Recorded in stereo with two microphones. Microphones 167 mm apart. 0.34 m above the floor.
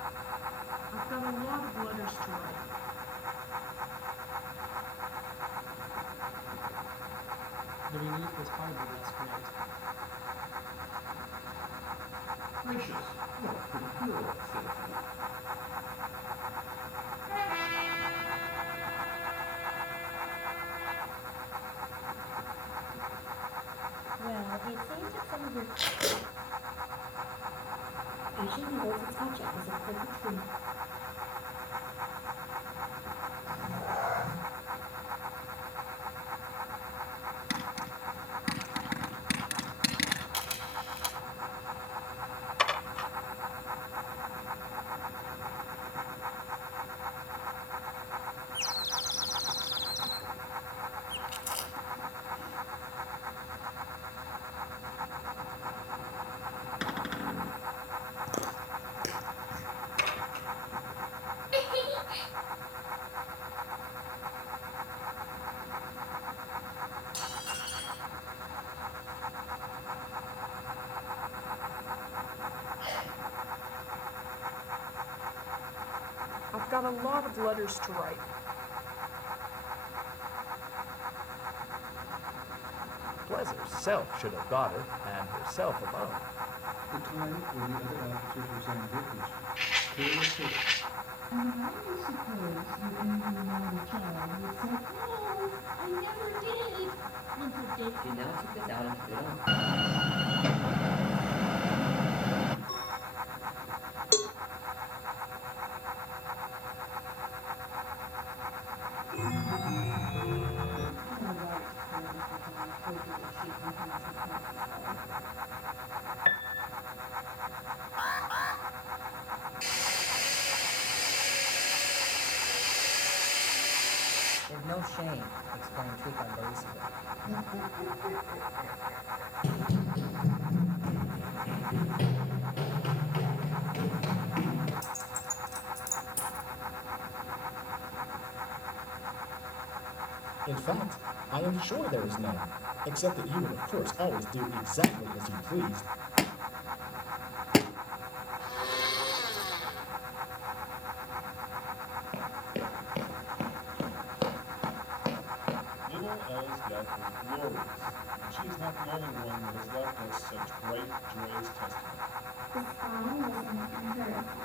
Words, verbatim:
I've got a lot of letters to write. Doing equals hybrid, that's great. Gracious, what a pretty girl, said he. Well, it seems that some of your... Ashley reveals its object as a perfect twin. I've got a lot of letters to write. Pleasure's self should have got it, and herself alone. The time or the other officers resigned witness. Careless six. And how do you suppose you angry minor child would say, "Oh, I never did"? Until Dick did not took this out of the film. There's no shame, explained Tweak on Barista. In fact, I am sure there is none, except that you would of course always do exactly as you pleased. She is not the only one that has left us such bright, joyous testimony. The sky was an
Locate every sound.
0.9 s a woman speaking: 10° left (ahead or behind), 3 m
7.9 s a man speaking: 25° right (ahead or behind), 2.5 m
12.6 s a man speaking: 70° right (ahead or behind), 3.5 m
17.3 s a trumpet: 10° right (ahead or behind), 5 m
24.2 s a woman speaking: centre (ahead or behind), 1.6 m
25.8 s tape being pulled: centre (ahead or behind), 5.5 m
28.3 s a woman speaking: 15° left (ahead or behind), 8 m
33.5 s a cat meowing: 15° right (ahead or behind), 7 m
37.5 s tapping: 75° left (ahead or behind), 4.5 m
40.3 s a camera shutter: 40° right (ahead or behind), 1.8 m
42.6 s dishes clattering: 5° left (ahead or behind), 0.9 m
48.5 s a bird: 15° left (ahead or behind), 0.6 m
51.3 s chewing: 50° left (ahead or behind), 1.5 m
56.8 s a cupboard door: 5° right (ahead or behind), 2.0 m
58.3 s chewing: 45° right (ahead or behind), 2.5 m
60.0 s dishes clattering: 70° right (ahead or behind), 2.5 m
61.5 s a giggle: 65° right (ahead or behind), 6.5 m
67.1 s dishes clattering: 30° right (ahead or behind), 8.5 m
72.8 s a sneeze: 30° right (ahead or behind), 9 m
76.5 s a woman speaking: 15° right (ahead or behind), 1.1 m
83.3 s a man speaking: 5° right (ahead or behind), 1.0 m
86.9 s a man speaking: 15° right (ahead or behind), 4 m
89.6 s a rattle: 5° right (ahead or behind), 8 m
91.3 s a woman speaking: 65° right (ahead or behind), 2.5 m
94.9 s a woman speaking: 25° right (ahead or behind), 3 m
98.0 s a man speaking: 10° left (ahead or behind), 6 m
99.5 s a door slam: 5° right (ahead or behind), 1.2 m
102.7 s a piano: 35° left (ahead or behind), 9 m
104.1 s a cowbell: 15° left (ahead or behind), 1.1 m
109.1 s a chime: 45° left (ahead or behind), 1.1 m
111.0 s a woman speaking: 55° right (ahead or behind), 8 m
116.2 s a piano: 45° right (ahead or behind), 0.6 m
118.0 s an alarm: 10° left (ahead or behind), 3 m
119.6 s hammering: 55° right (ahead or behind), 6 m
124.5 s a man speaking: 20° left (ahead or behind), 1.2 m
127.2 s laughter: 15° right (ahead or behind), 8.5 m
129.4 s running footsteps: 60° left (ahead or behind), 0.5 m; by 134.7 s 50° left (ahead or behind), 4 m
134.8 s keys jangling: 20° left (ahead or behind), 2 m
136.2 s a dropped coin: 55° left (ahead or behind), 4.5 m
140.5 s a man speaking: 35° left (ahead or behind), 1.8 m
144.8 s a thud: centre (ahead or behind), 1.0 m
148.4 s a blender: 25° left (ahead or behind), 1.3 m
152.1 s running footsteps: 55° right (ahead or behind), 5.5 m; by 155.6 s 10° right (ahead or behind), 4 m
155.9 s a man speaking: 35° left (ahead or behind), 2.5 m
162.5 s a woman speaking: 75° right (ahead or behind), 6.5 m